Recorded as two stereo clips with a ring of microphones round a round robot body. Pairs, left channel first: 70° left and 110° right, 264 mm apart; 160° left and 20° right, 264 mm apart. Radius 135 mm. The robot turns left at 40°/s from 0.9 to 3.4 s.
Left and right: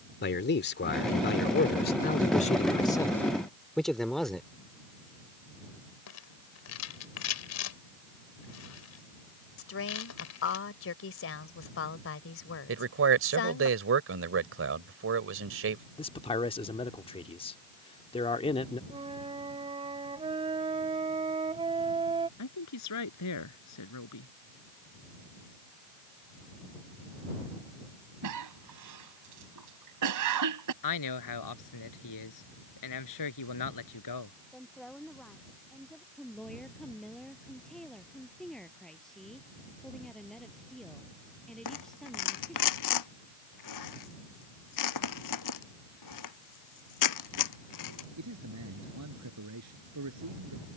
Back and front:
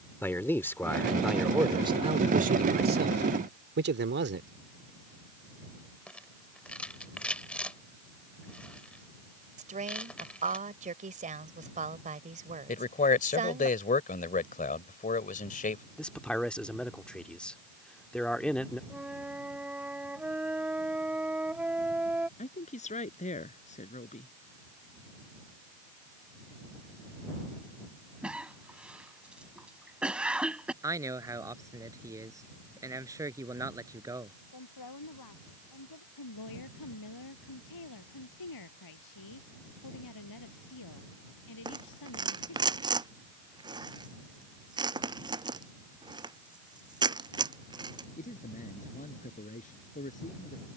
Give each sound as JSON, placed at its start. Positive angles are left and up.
{"t": 0.2, "sound": "a man speaking", "azimuth_deg": 80}
{"t": 6.1, "sound": "a rattle", "azimuth_deg": 70}
{"t": 9.6, "sound": "a woman speaking", "azimuth_deg": 35}
{"t": 12.7, "sound": "a man speaking", "azimuth_deg": -145}
{"t": 16.0, "sound": "a man speaking", "azimuth_deg": 80}
{"t": 18.9, "sound": "a flute", "azimuth_deg": -100}
{"t": 22.4, "sound": "a woman speaking", "azimuth_deg": 95}
{"t": 28.2, "sound": "a cough", "azimuth_deg": -110}
{"t": 30.8, "sound": "a man speaking", "azimuth_deg": 55}
{"t": 34.5, "sound": "a woman speaking", "azimuth_deg": 155}
{"t": 36.1, "sound": "a woman speaking", "azimuth_deg": 155}
{"t": 41.6, "sound": "a rattle", "azimuth_deg": 50}
{"t": 48.2, "sound": "a man speaking", "azimuth_deg": -140}